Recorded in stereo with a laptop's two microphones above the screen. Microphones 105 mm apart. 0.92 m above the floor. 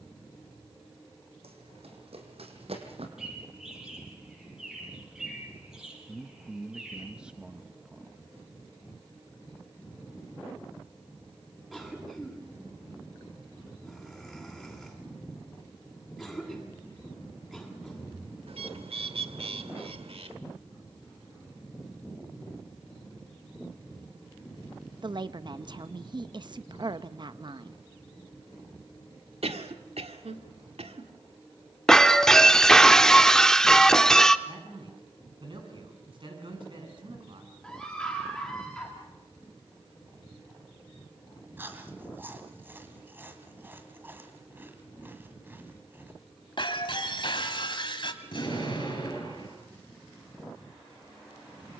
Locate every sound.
1.4 s running footsteps: 70° right (ahead or behind), 3.5 m
3.2 s a bird: 5° right (ahead or behind), 8 m
6.1 s a man speaking: 10° right (ahead or behind), 1.0 m
11.7 s a cough: centre (ahead or behind), 10 m
18.5 s a bird: 65° right (ahead or behind), 1.2 m
25.0 s a woman speaking: 45° right (ahead or behind), 0.7 m
29.4 s a cough: 75° right (ahead or behind), 1.9 m
31.9 s breaking glass: 5° left (ahead or behind), 0.6 m
34.5 s a man speaking: 50° right (ahead or behind), 7.5 m
37.6 s a scream: 5° left (ahead or behind), 2 m
41.6 s chewing: 20° right (ahead or behind), 1.8 m
46.6 s breaking glass: 50° left (ahead or behind), 1.5 m
48.2 s an explosion: 50° left (ahead or behind), 8 m